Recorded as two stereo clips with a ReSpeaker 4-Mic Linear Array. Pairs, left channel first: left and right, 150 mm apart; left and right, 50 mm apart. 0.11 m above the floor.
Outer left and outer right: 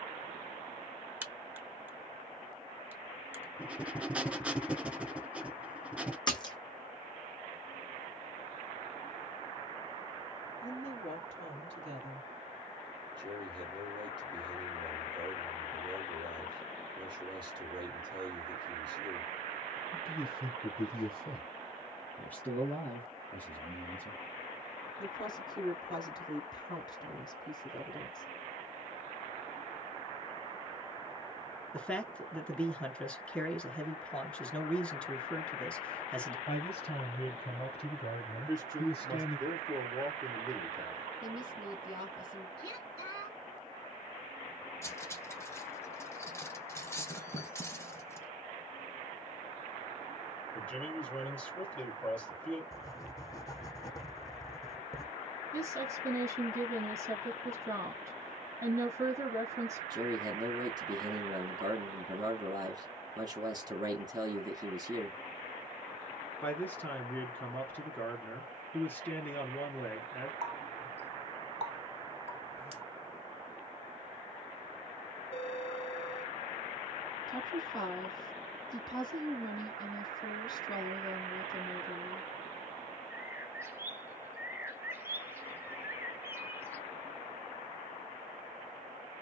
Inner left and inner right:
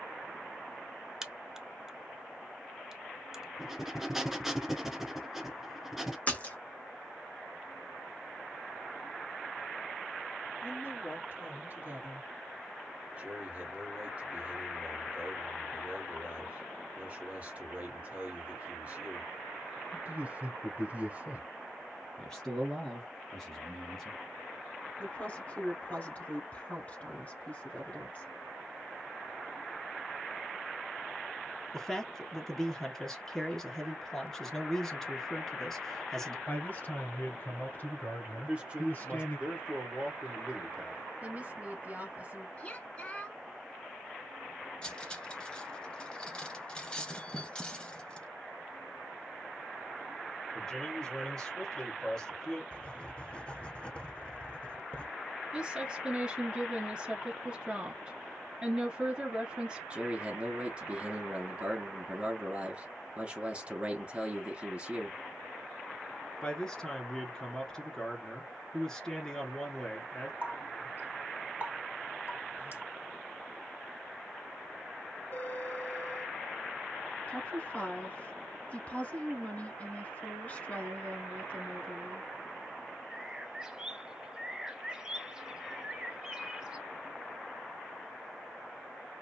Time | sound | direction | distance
1.2 | a crack | 15° right (ahead or behind) | 0.6 m
3.6 | breathing | 10° right (ahead or behind) | 0.7 m
6.3 | a splash | 30° left (ahead or behind) | 1.0 m
10.6 | a woman speaking | 35° right (ahead or behind) | 2 m
13.2 | a man speaking | 30° right (ahead or behind) | 1.9 m
19.9 | a man speaking | 35° right (ahead or behind) | 1.6 m
22.2 | a man speaking | 10° left (ahead or behind) | 1.6 m
25.0 | a woman speaking | 30° left (ahead or behind) | 1.2 m
31.7 | a man speaking | 5° left (ahead or behind) | 1.2 m
36.5 | a man speaking | 40° left (ahead or behind) | 1.6 m
38.4 | a man speaking | 25° right (ahead or behind) | 1.6 m
41.2 | a woman speaking | 35° right (ahead or behind) | 2 m
42.6 | a woman speaking | 20° left (ahead or behind) | 2 m
44.8 | cutlery clinking | 20° left (ahead or behind) | 0.9 m
50.5 | a man speaking | 15° left (ahead or behind) | 1.8 m
52.7 | writing | 25° left (ahead or behind) | 0.5 m
55.5 | a woman speaking | 20° right (ahead or behind) | 1.2 m
59.9 | a man speaking | 25° right (ahead or behind) | 1.3 m
66.4 | a man speaking | 10° left (ahead or behind) | 1.4 m
70.4 | a running tap | 40° right (ahead or behind) | 2.0 m
75.3 | a phone ringing | 40° left (ahead or behind) | 1.5 m
77.3 | a woman speaking | 30° left (ahead or behind) | 1.5 m
83.1 | a bird | 15° right (ahead or behind) | 0.8 m